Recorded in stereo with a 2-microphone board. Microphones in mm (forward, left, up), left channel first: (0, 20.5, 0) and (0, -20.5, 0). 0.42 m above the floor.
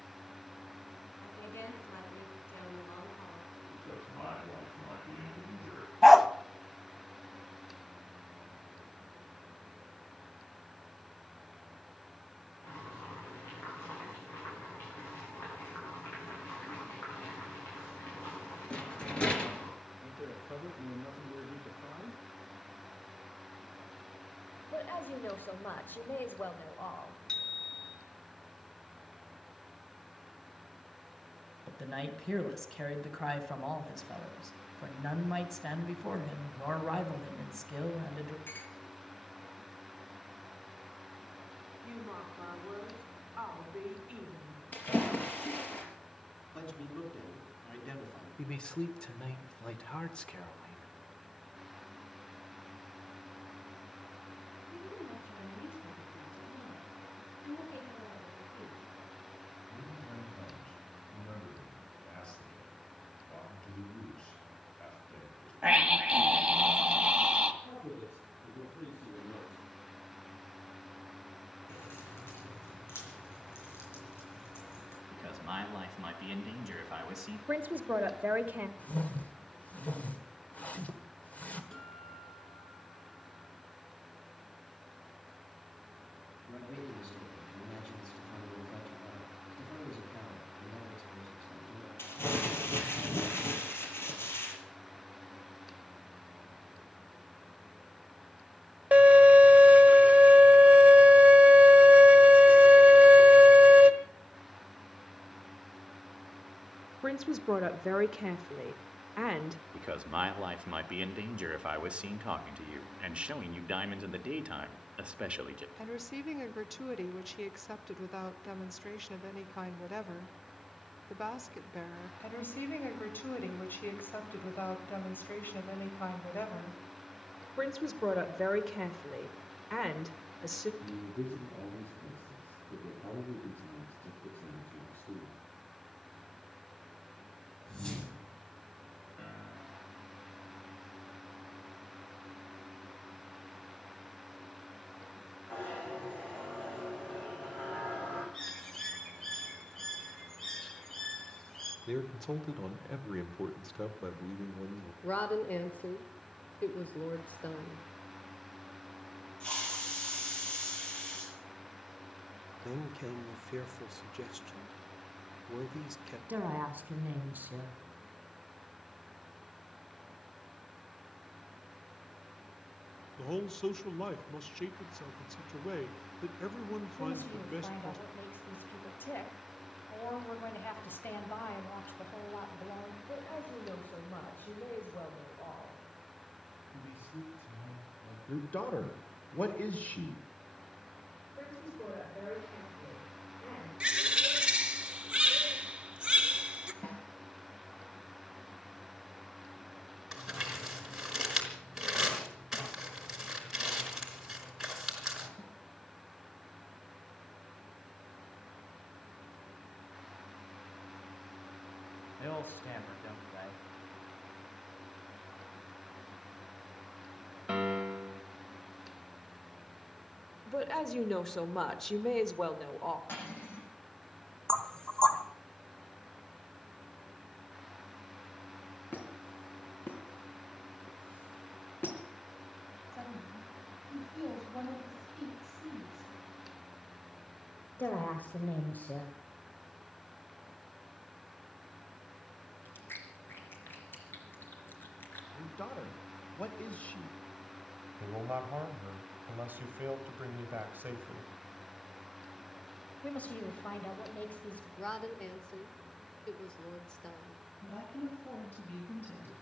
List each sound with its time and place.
1.2 s a woman speaking: 75° left (ahead or behind), 3.5 m
3.7 s a man speaking: 75° left (ahead or behind), 9.5 m
6.0 s a dog barking: centre (ahead or behind), 0.8 m
12.6 s boiling: 80° left, 8.5 m
18.7 s a rattle: 30° left (ahead or behind), 3 m
20.0 s a man speaking: centre (ahead or behind), 5 m
24.7 s a woman speaking: 60° left (ahead or behind), 1.8 m
27.3 s a bicycle bell: 10° left (ahead or behind), 2.5 m
31.7 s a man speaking: 5° left (ahead or behind), 2.5 m
38.5 s a clink: 70° left (ahead or behind), 2 m
41.8 s a woman speaking: 25° right (ahead or behind), 4 m
44.7 s a splash: 50° left (ahead or behind), 4 m
46.5 s a man speaking: 25° left (ahead or behind), 3.5 m
48.4 s a man speaking: 25° left (ahead or behind), 1.3 m
54.7 s a woman speaking: 70° left (ahead or behind), 7 m
59.7 s a man speaking: 30° left (ahead or behind), 9 m
65.6 s a scream: 20° right (ahead or behind), 2.5 m
67.6 s a man speaking: 80° left, 6 m
71.7 s keys jangling: 75° left (ahead or behind), 5.5 m
75.1 s a man speaking: 10° right (ahead or behind), 3 m
77.5 s a man speaking: 45° right (ahead or behind), 1.2 m
78.8 s a whoosh: 40° left (ahead or behind), 1.8 m
81.7 s a guitar: 25° left (ahead or behind), 7.5 m
86.5 s a man speaking: 30° left (ahead or behind), 3.5 m
92.0 s crumpling: 90° left, 3.5 m
98.9 s a violin: 30° right (ahead or behind), 1.2 m
107.0 s a man speaking: 10° right (ahead or behind), 0.8 m
109.7 s a man speaking: 25° right (ahead or behind), 1.0 m
115.8 s a woman speaking: centre (ahead or behind), 0.8 m
122.2 s a woman speaking: 60° left (ahead or behind), 2.5 m
127.6 s a man speaking: centre (ahead or behind), 1.5 m
130.8 s a man speaking: 50° left (ahead or behind), 8.5 m
137.7 s a whoosh: 25° left (ahead or behind), 8 m
139.2 s a piano: 15° left (ahead or behind), 3 m
145.5 s a zipper: 55° left (ahead or behind), 10 m
148.3 s a bird: 15° left (ahead or behind), 1.8 m
151.9 s a man speaking: 5° left (ahead or behind), 1.4 m
155.0 s a woman speaking: 45° left (ahead or behind), 1.1 m
159.4 s a hiss: 25° left (ahead or behind), 4.5 m
162.6 s a man speaking: 5° right (ahead or behind), 0.7 m
166.3 s a woman speaking: 45° right (ahead or behind), 1.7 m
173.2 s a man speaking: 10° left (ahead or behind), 0.9 m
177.0 s a woman speaking: 65° left (ahead or behind), 2.5 m
183.0 s a woman speaking: 55° left (ahead or behind), 2 m
186.7 s a man speaking: 85° left, 9 m
188.3 s a man speaking: 40° left (ahead or behind), 1.5 m
191.4 s a man speaking: 40° left (ahead or behind), 9.5 m
193.8 s a bird: 25° right (ahead or behind), 1.0 m
196.8 s a snare drum: 40° left (ahead or behind), 1.9 m
200.1 s crumpling: 10° right (ahead or behind), 5 m
205.4 s a snare drum: 65° left (ahead or behind), 7 m
212.2 s a man speaking: 65° left (ahead or behind), 2 m
217.5 s a piano: 20° right (ahead or behind), 1.7 m
220.5 s a woman speaking: 10° left (ahead or behind), 1.3 m
223.1 s cutlery clinking: 65° left (ahead or behind), 9.5 m
224.5 s knocking: 20° left (ahead or behind), 1.4 m
228.9 s a squeak: 60° left (ahead or behind), 3.5 m
232.9 s a woman speaking: 5° left (ahead or behind), 2.5 m
237.8 s a woman speaking: 50° left (ahead or behind), 1.7 m
242.7 s chewing: 65° left (ahead or behind), 3 m
245.3 s a man speaking: 40° left (ahead or behind), 1.6 m
248.0 s a man speaking: 50° right (ahead or behind), 1.8 m
253.0 s a woman speaking: 40° left (ahead or behind), 2 m
254.8 s a woman speaking: 20° left (ahead or behind), 1.6 m
257.6 s a woman speaking: 55° left (ahead or behind), 8.5 m